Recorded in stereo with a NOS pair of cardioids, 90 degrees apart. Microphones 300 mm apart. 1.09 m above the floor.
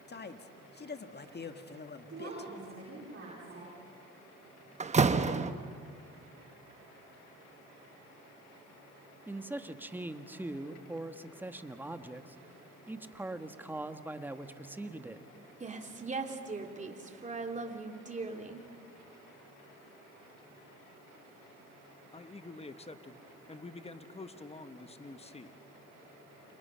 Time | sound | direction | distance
0.1 | a man speaking | 35° left | 1.7 m
2.1 | a woman speaking | 40° right | 10 m
4.8 | a door slam | 25° right | 1.2 m
9.3 | a man speaking | 5° right | 1.5 m
15.6 | a woman speaking | 25° right | 3 m
22.1 | a man speaking | 20° left | 1.4 m